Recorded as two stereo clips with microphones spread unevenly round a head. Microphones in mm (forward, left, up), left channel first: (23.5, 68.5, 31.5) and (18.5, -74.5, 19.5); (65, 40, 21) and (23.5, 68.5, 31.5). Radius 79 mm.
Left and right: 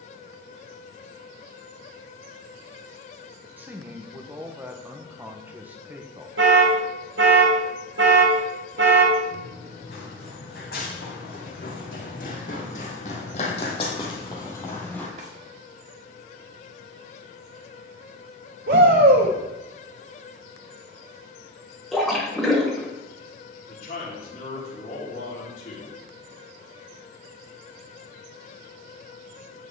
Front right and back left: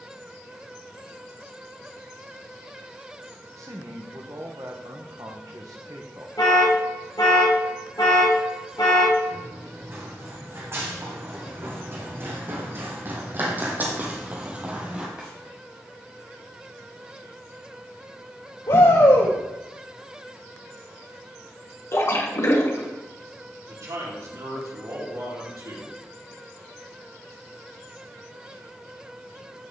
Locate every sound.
3.6 s a man speaking: 175° right, 1.1 m
6.4 s an alarm: 105° right, 1.8 m
9.3 s running footsteps: 115° left, 5.5 m; by 15.1 s 150° left, 1.9 m
15.2 s a drawer: 140° right, 1.9 m
18.7 s a shout: 70° right, 6 m
21.9 s a splash: straight ahead, 3 m
23.7 s a man speaking: 130° left, 4 m